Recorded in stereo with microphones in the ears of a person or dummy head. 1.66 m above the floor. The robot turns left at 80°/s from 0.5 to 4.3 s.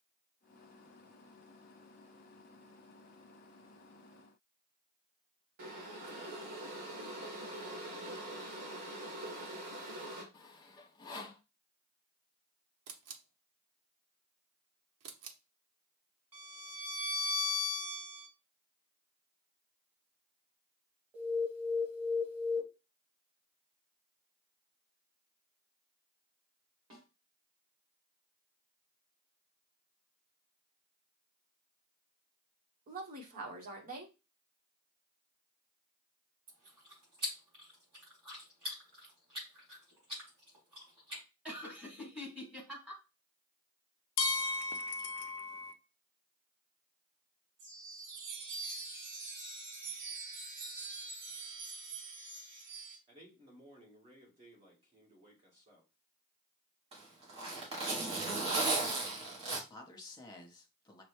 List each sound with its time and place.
5.6 s boiling: 50° right (ahead or behind), 1.4 m
10.3 s sawing: 20° left (ahead or behind), 0.6 m
12.9 s a camera shutter: 75° right (ahead or behind), 0.8 m
16.3 s a violin: 10° right (ahead or behind), 1.5 m
21.1 s an alarm: 5° right (ahead or behind), 1.5 m
26.9 s a snare drum: 25° right (ahead or behind), 2.5 m
32.9 s a woman speaking: 45° right (ahead or behind), 1.3 m
36.5 s chewing: 25° right (ahead or behind), 4 m
41.5 s laughter: 5° right (ahead or behind), 1.8 m
44.2 s a bell: 70° left (ahead or behind), 0.6 m
47.6 s a chime: 60° right (ahead or behind), 1.6 m
53.1 s a man speaking: 35° right (ahead or behind), 1.9 m
56.9 s a zipper: 30° right (ahead or behind), 1.1 m
59.7 s a man speaking: 20° left (ahead or behind), 1.0 m